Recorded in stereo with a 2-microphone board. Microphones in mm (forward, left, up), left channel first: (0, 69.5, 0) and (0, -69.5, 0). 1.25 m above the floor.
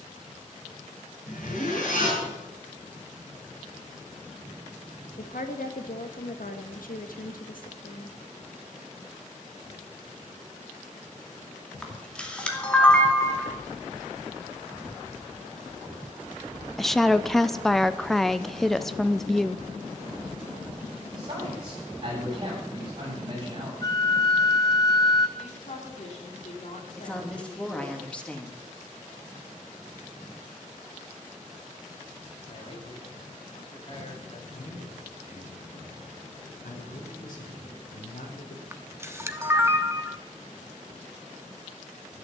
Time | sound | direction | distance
1.3 | a zipper | 65° left (ahead or behind) | 8 m
5.2 | a woman speaking | 85° left | 1.7 m
11.8 | a camera shutter | 5° left (ahead or behind) | 2.5 m
16.8 | a woman speaking | centre (ahead or behind) | 0.6 m
21.2 | a man speaking | 35° right (ahead or behind) | 7.5 m
23.8 | a flute | 30° left (ahead or behind) | 1.4 m
25.4 | a woman speaking | 50° left (ahead or behind) | 3.5 m
26.9 | a woman speaking | 10° left (ahead or behind) | 2.5 m
32.5 | a man speaking | 40° left (ahead or behind) | 3.5 m
34.5 | a man speaking | 80° left | 4 m
38.7 | a camera shutter | 20° right (ahead or behind) | 1.0 m